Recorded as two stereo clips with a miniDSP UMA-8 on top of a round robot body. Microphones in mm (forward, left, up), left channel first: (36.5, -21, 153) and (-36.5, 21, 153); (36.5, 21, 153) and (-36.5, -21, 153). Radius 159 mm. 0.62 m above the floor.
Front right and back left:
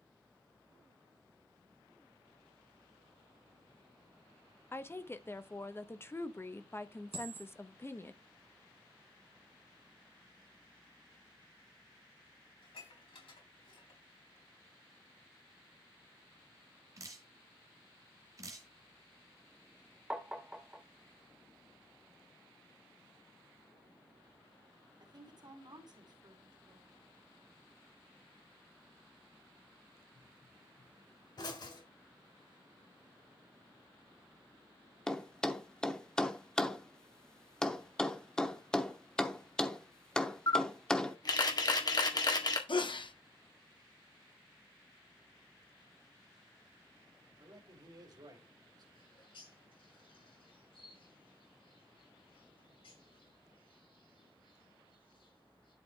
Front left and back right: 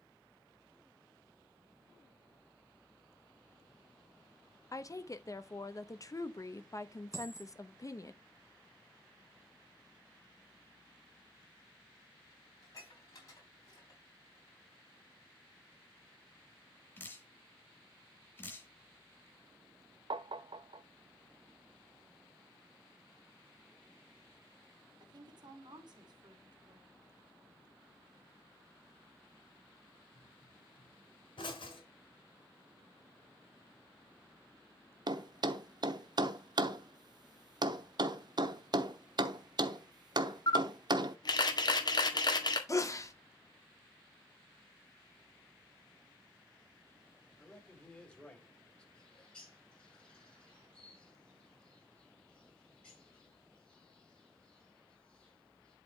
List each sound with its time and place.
4.7 s a woman speaking: 15° left, 1.2 m
7.1 s a dropped coin: 155° left, 1.9 m
12.6 s dishes clattering: 15° right, 4 m
17.0 s dripping: 95° left, 0.6 m
20.1 s tapping: 130° right, 0.7 m
25.0 s a woman speaking: straight behind, 3 m
30.1 s a pop: 5° left, 3 m
35.1 s a thud: 110° right, 0.9 m
40.5 s a camera shutter: straight ahead, 2 m
42.7 s a sneeze: 20° right, 1.5 m
47.4 s a man speaking: 110° left, 3 m
49.0 s a bird: 45° right, 5.5 m